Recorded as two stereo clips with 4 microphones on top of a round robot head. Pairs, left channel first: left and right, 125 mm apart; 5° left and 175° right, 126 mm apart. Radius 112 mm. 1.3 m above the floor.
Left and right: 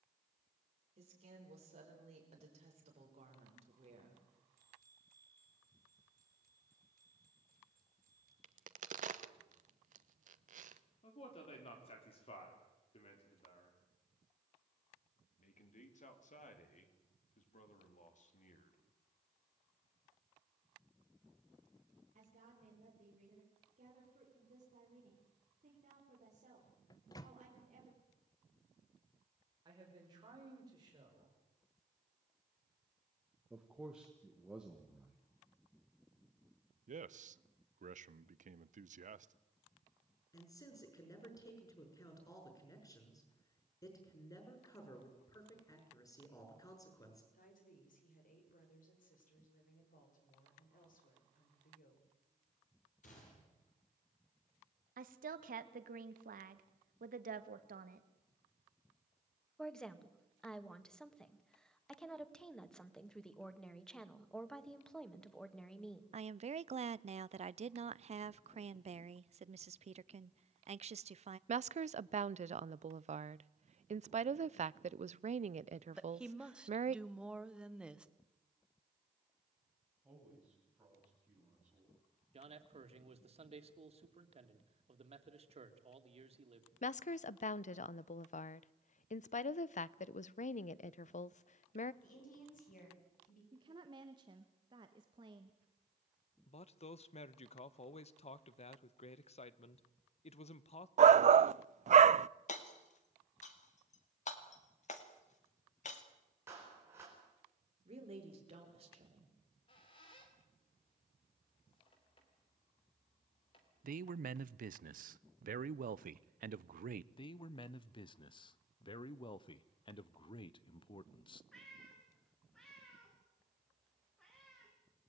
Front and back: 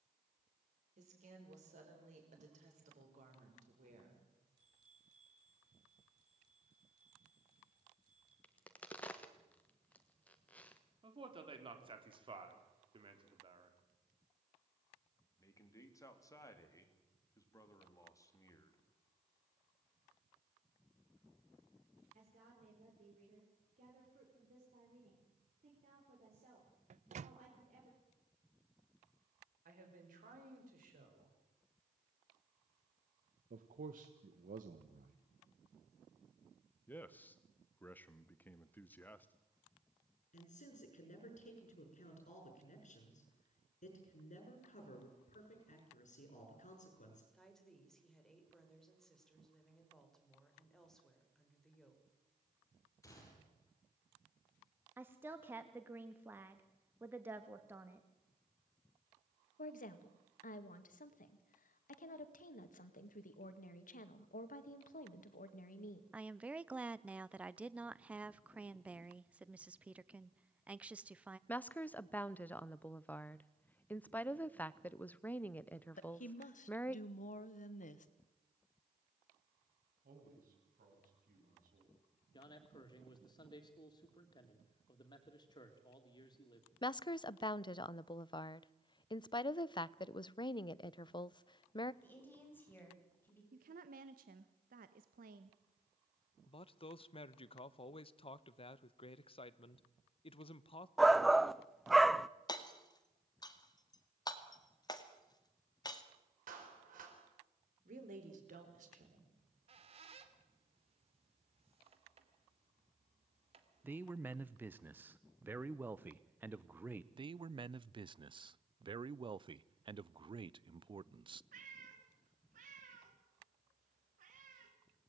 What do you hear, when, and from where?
1.0 s a woman speaking: 135° right, 6 m
4.6 s a bell: 105° right, 8.5 m
8.4 s a crack: 75° right, 1.2 m
11.0 s a man speaking: 140° left, 4 m
15.4 s a man speaking: 70° left, 3.5 m
22.1 s a woman speaking: 130° right, 5 m
26.9 s a microwave: 155° left, 0.6 m
29.6 s a man speaking: 155° right, 6.5 m
33.5 s a man speaking: 175° right, 1.5 m
36.9 s a man speaking: 70° right, 1.0 m
40.3 s a man speaking: 30° left, 6.5 m
47.3 s a woman speaking: 95° left, 5.5 m
53.0 s a gunshot: 70° left, 7 m
55.0 s a woman speaking: 95° right, 1.7 m
59.6 s a woman speaking: 5° left, 2 m
66.1 s a woman speaking: 95° right, 0.7 m
71.5 s a woman speaking: 70° right, 0.7 m
76.0 s a woman speaking: 5° right, 1.4 m
80.0 s a man speaking: 175° right, 9.5 m
82.3 s a man speaking: 55° right, 2.5 m
86.8 s a woman speaking: 65° left, 0.7 m
92.0 s a woman speaking: 80° left, 8 m
93.5 s a woman speaking: 155° right, 1.0 m
96.5 s a man speaking: 55° left, 0.9 m
101.0 s a shout: 80° right, 0.5 m
102.5 s hammering: 65° left, 2.5 m
106.5 s a clap: 165° right, 5 m
107.8 s a woman speaking: 140° right, 4 m
109.4 s a squeak: 150° left, 2.5 m
113.8 s a man speaking: 95° right, 0.6 m
117.2 s a man speaking: 140° left, 0.7 m
121.5 s a cat meowing: straight behind, 3 m